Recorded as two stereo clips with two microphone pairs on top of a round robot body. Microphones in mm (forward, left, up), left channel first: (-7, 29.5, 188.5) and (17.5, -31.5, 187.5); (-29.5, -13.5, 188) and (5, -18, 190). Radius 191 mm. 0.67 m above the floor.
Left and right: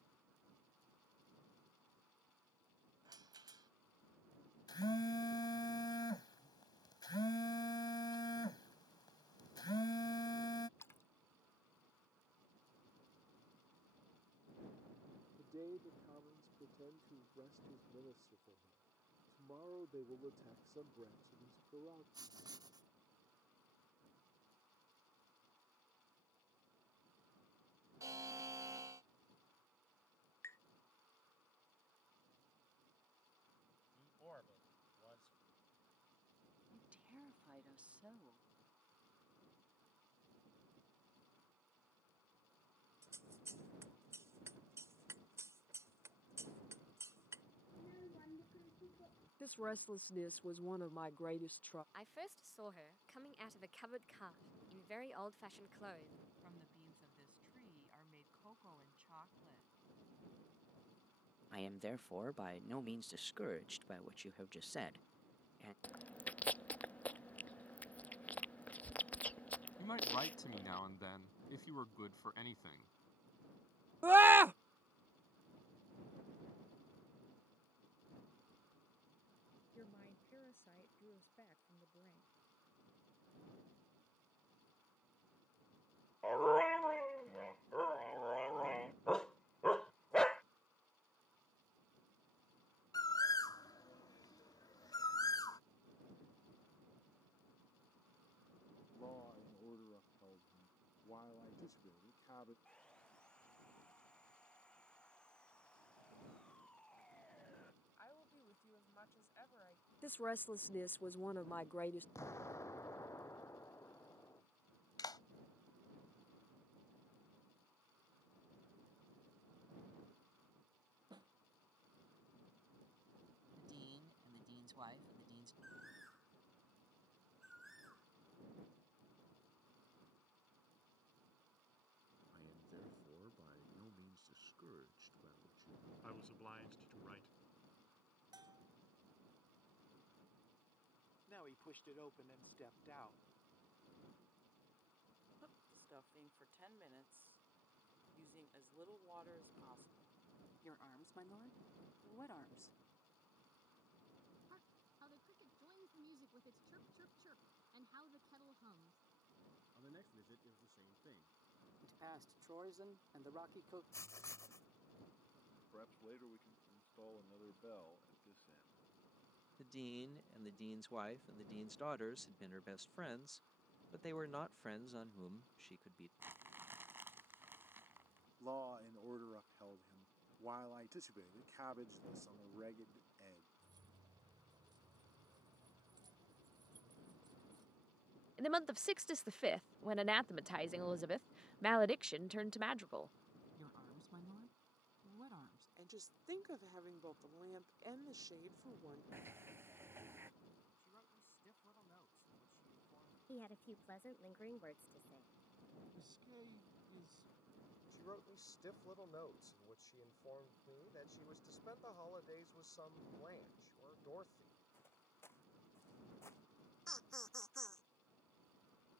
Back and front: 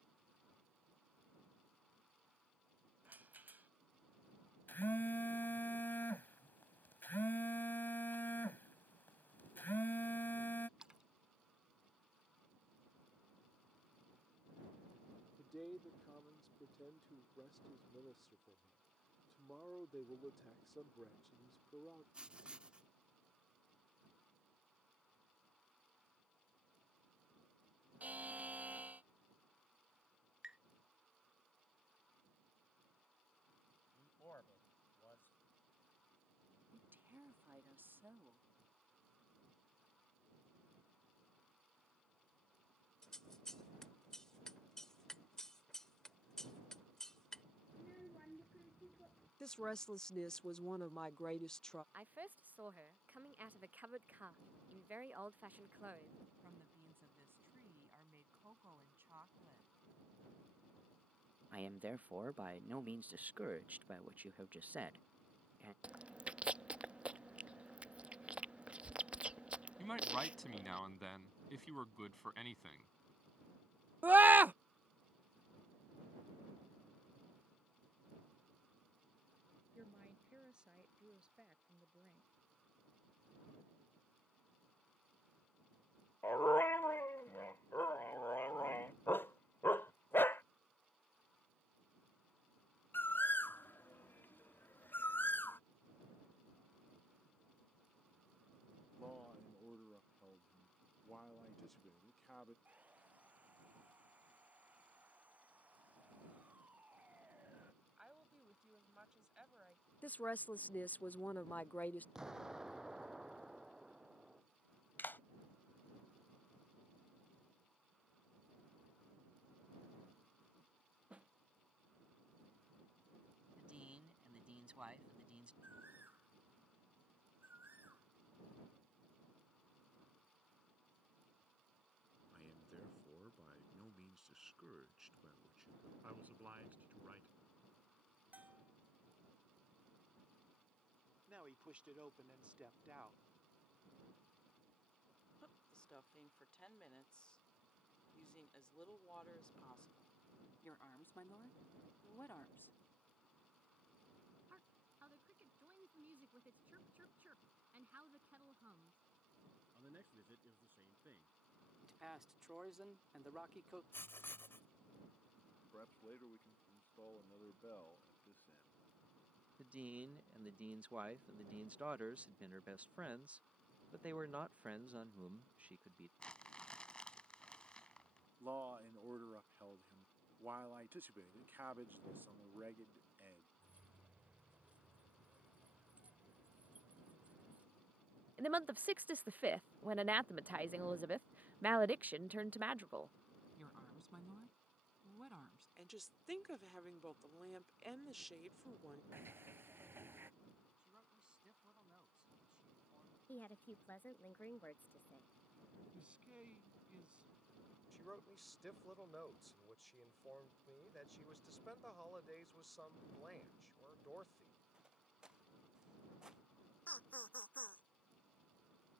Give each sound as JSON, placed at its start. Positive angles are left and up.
{"t": 3.0, "sound": "a rattle", "azimuth_deg": -45}
{"t": 4.7, "sound": "a phone buzzing", "azimuth_deg": 135}
{"t": 10.8, "sound": "a splash", "azimuth_deg": 60}
{"t": 15.4, "sound": "a man speaking", "azimuth_deg": -105}
{"t": 22.1, "sound": "writing", "azimuth_deg": -70}
{"t": 28.0, "sound": "a buzzer", "azimuth_deg": -45}
{"t": 30.4, "sound": "tapping", "azimuth_deg": 60}
{"t": 34.0, "sound": "a man speaking", "azimuth_deg": -170}
{"t": 36.7, "sound": "a woman speaking", "azimuth_deg": 5}
{"t": 43.0, "sound": "scissors", "azimuth_deg": -115}
{"t": 47.7, "sound": "a child speaking", "azimuth_deg": 75}
{"t": 49.4, "sound": "a woman speaking", "azimuth_deg": 140}
{"t": 51.9, "sound": "a woman speaking", "azimuth_deg": 20}
{"t": 56.4, "sound": "a woman speaking", "azimuth_deg": 5}
{"t": 61.5, "sound": "a man speaking", "azimuth_deg": 25}
{"t": 65.8, "sound": "chewing", "azimuth_deg": 45}
{"t": 69.8, "sound": "a man speaking", "azimuth_deg": 85}
{"t": 74.0, "sound": "a scream", "azimuth_deg": -20}
{"t": 79.8, "sound": "a woman speaking", "azimuth_deg": 55}
{"t": 86.2, "sound": "a dog barking", "azimuth_deg": -165}
{"t": 92.9, "sound": "a bird", "azimuth_deg": 145}
{"t": 99.0, "sound": "a man speaking", "azimuth_deg": 90}
{"t": 102.7, "sound": "sawing", "azimuth_deg": 35}
{"t": 108.0, "sound": "a woman speaking", "azimuth_deg": 60}
{"t": 110.0, "sound": "a woman speaking", "azimuth_deg": 170}
{"t": 112.2, "sound": "an explosion", "azimuth_deg": 65}
{"t": 115.0, "sound": "a clap", "azimuth_deg": 140}
{"t": 121.1, "sound": "a snare drum", "azimuth_deg": -65}
{"t": 123.6, "sound": "a man speaking", "azimuth_deg": -70}
{"t": 125.6, "sound": "a bird", "azimuth_deg": 20}
{"t": 132.3, "sound": "a man speaking", "azimuth_deg": -85}
{"t": 136.0, "sound": "a man speaking", "azimuth_deg": 35}
{"t": 138.3, "sound": "a bell", "azimuth_deg": -55}
{"t": 141.3, "sound": "a man speaking", "azimuth_deg": 45}
{"t": 145.4, "sound": "a woman speaking", "azimuth_deg": -125}
{"t": 150.6, "sound": "a woman speaking", "azimuth_deg": 160}
{"t": 154.5, "sound": "a woman speaking", "azimuth_deg": -50}
{"t": 159.7, "sound": "a man speaking", "azimuth_deg": -40}
{"t": 161.8, "sound": "a man speaking", "azimuth_deg": -85}
{"t": 163.9, "sound": "writing", "azimuth_deg": 160}
{"t": 165.7, "sound": "a man speaking", "azimuth_deg": 175}
{"t": 169.6, "sound": "a man speaking", "azimuth_deg": 25}
{"t": 176.2, "sound": "crumpling", "azimuth_deg": -125}
{"t": 178.4, "sound": "a man speaking", "azimuth_deg": -30}
{"t": 183.6, "sound": "keys jangling", "azimuth_deg": -60}
{"t": 188.4, "sound": "a woman speaking", "azimuth_deg": 10}
{"t": 193.6, "sound": "a woman speaking", "azimuth_deg": -90}
{"t": 195.8, "sound": "a woman speaking", "azimuth_deg": -95}
{"t": 199.1, "sound": "a sliding door", "azimuth_deg": -10}
{"t": 200.8, "sound": "a man speaking", "azimuth_deg": 55}
{"t": 203.3, "sound": "a woman speaking", "azimuth_deg": 170}
{"t": 205.9, "sound": "a man speaking", "azimuth_deg": -70}
{"t": 207.9, "sound": "a man speaking", "azimuth_deg": 80}
{"t": 214.7, "sound": "footsteps", "azimuth_deg": 55}
{"t": 216.9, "sound": "laughter", "azimuth_deg": -165}